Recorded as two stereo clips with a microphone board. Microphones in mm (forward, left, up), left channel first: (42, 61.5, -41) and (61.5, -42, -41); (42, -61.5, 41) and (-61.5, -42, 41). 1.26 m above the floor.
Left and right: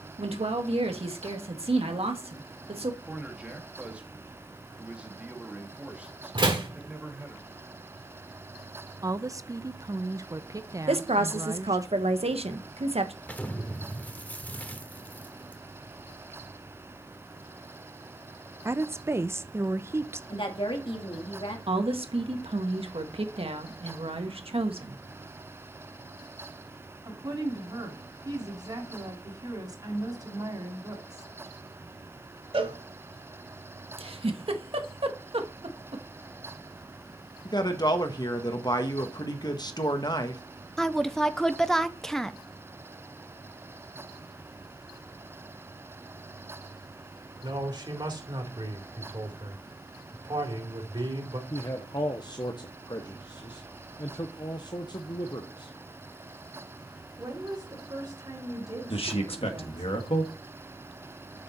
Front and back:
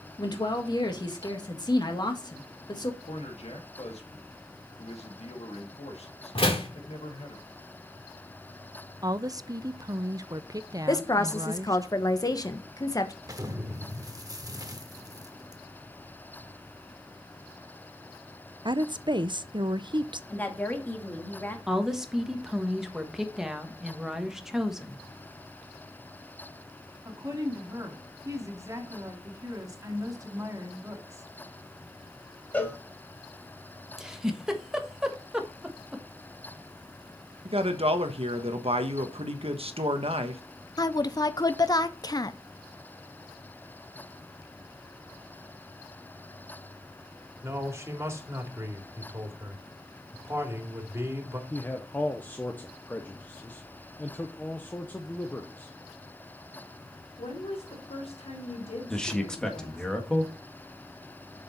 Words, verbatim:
When twelve years he scarce had seen, I lost him, but so... Pointer Jack Busby, who is a dealer in horses, had never had him. All the speedy ponies were picked out. This process is called fertilization. Concept. At its base, there were heaps. And that very evening he ran. All the speedy ponies were picked out and riders chosen. According to her, he is exactly like the heroes I most admire in books. You got a dollar here that'll buy you a pretty good store knife. I would if I could, but I can't. No, she must not grieve, he told her. The parting would be, but he had all sorts of prejudices and took all sorts of liberties. When was the first time you did? Does she expect a miracle?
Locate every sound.
0.2 s a man speaking: 60° right, 2.0 m
3.0 s a man speaking: straight ahead, 2 m
6.3 s a door slam: 40° right, 2 m
9.0 s a woman speaking: 135° right, 0.5 m
10.9 s a woman speaking: 65° right, 1.1 m
13.2 s an explosion: 165° left, 1.0 m
18.6 s a woman speaking: 145° right, 0.6 m
20.3 s a woman speaking: 65° left, 1.9 m
21.7 s a woman speaking: 105° right, 1.4 m
27.1 s a woman speaking: 130° right, 2.5 m
32.5 s a cowbell: 80° right, 1.7 m
34.0 s a giggle: 105° right, 1.3 m
37.5 s a man speaking: 145° left, 1.3 m
40.8 s a woman speaking: 15° left, 0.7 m
47.4 s a man speaking: 125° right, 2.5 m
51.5 s a man speaking: 60° left, 0.8 m
57.2 s a woman speaking: 20° right, 4.5 m
58.9 s a man speaking: 75° left, 1.7 m